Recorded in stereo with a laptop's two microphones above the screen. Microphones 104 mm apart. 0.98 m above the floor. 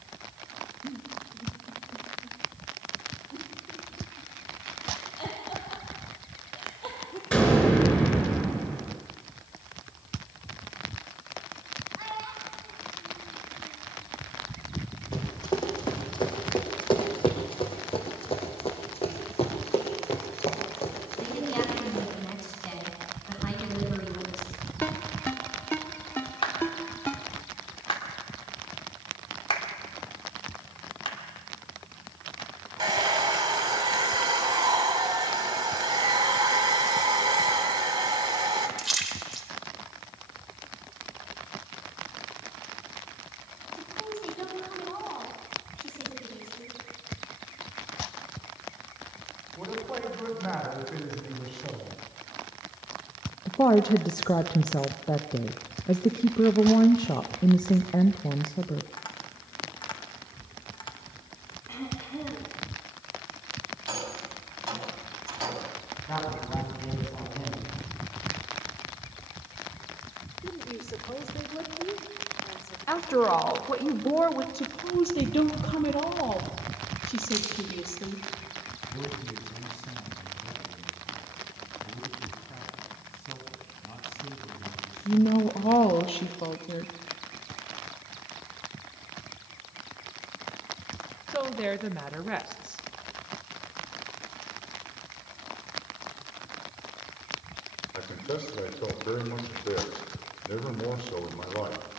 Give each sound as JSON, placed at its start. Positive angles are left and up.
{"t": 0.8, "sound": "a giggle", "side_deg": 50, "distance_m": 5.5}
{"t": 7.3, "sound": "an explosion", "side_deg": 15, "distance_m": 5.0}
{"t": 12.0, "sound": "a child speaking", "side_deg": -35, "distance_m": 5.5}
{"t": 15.1, "sound": "running footsteps", "side_deg": 40, "distance_m": 4.0}
{"t": 21.2, "sound": "a woman speaking", "side_deg": 30, "distance_m": 8.5}
{"t": 24.8, "sound": "a ringtone", "side_deg": 20, "distance_m": 0.8}
{"t": 26.4, "sound": "a clap", "side_deg": 60, "distance_m": 2.5}
{"t": 32.8, "sound": "a hair dryer", "side_deg": -45, "distance_m": 2.5}
{"t": 38.8, "sound": "a splash", "side_deg": 0, "distance_m": 3.0}
{"t": 43.7, "sound": "a woman speaking", "side_deg": 10, "distance_m": 6.5}
{"t": 49.6, "sound": "a man speaking", "side_deg": 0, "distance_m": 2.5}
{"t": 53.5, "sound": "a woman speaking", "side_deg": 40, "distance_m": 0.5}
{"t": 58.9, "sound": "tapping", "side_deg": 50, "distance_m": 1.4}
{"t": 61.7, "sound": "throat clearing", "side_deg": 25, "distance_m": 4.5}
{"t": 63.9, "sound": "a rattle", "side_deg": -35, "distance_m": 3.0}
{"t": 66.1, "sound": "a woman speaking", "side_deg": 30, "distance_m": 6.5}
{"t": 70.4, "sound": "a woman speaking", "side_deg": 30, "distance_m": 2.5}
{"t": 72.9, "sound": "a woman speaking", "side_deg": 25, "distance_m": 0.9}
{"t": 74.5, "sound": "a woman speaking", "side_deg": 70, "distance_m": 1.7}
{"t": 77.3, "sound": "a crack", "side_deg": -30, "distance_m": 4.5}
{"t": 78.9, "sound": "a man speaking", "side_deg": 25, "distance_m": 6.0}
{"t": 85.0, "sound": "a woman speaking", "side_deg": 70, "distance_m": 1.0}
{"t": 91.3, "sound": "a woman speaking", "side_deg": -10, "distance_m": 0.8}
{"t": 97.9, "sound": "a man speaking", "side_deg": 60, "distance_m": 3.0}